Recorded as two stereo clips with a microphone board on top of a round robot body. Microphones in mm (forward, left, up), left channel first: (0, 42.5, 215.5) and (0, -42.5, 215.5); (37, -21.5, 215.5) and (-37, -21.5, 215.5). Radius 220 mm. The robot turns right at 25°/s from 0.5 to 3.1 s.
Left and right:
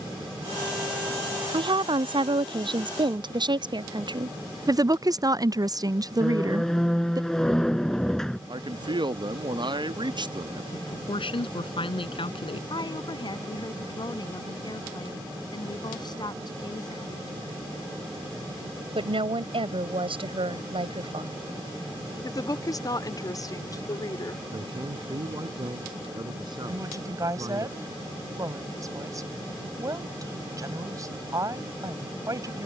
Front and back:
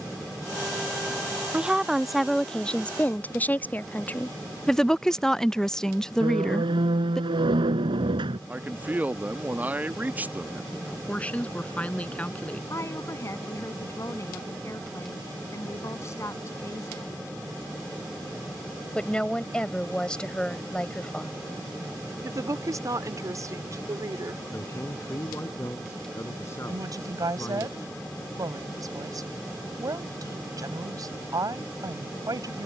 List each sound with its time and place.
1.5 s a woman speaking: 105° right; by 4.3 s 65° right
4.7 s a woman speaking: 80° right
6.2 s a squeak: 175° left
8.5 s a man speaking: 115° right
10.7 s a woman speaking: 75° left
12.7 s a woman speaking: 55° left
18.9 s a woman speaking: 80° right
22.2 s a woman speaking: 135° left
24.5 s a man speaking: 55° right
26.7 s a woman speaking: 140° right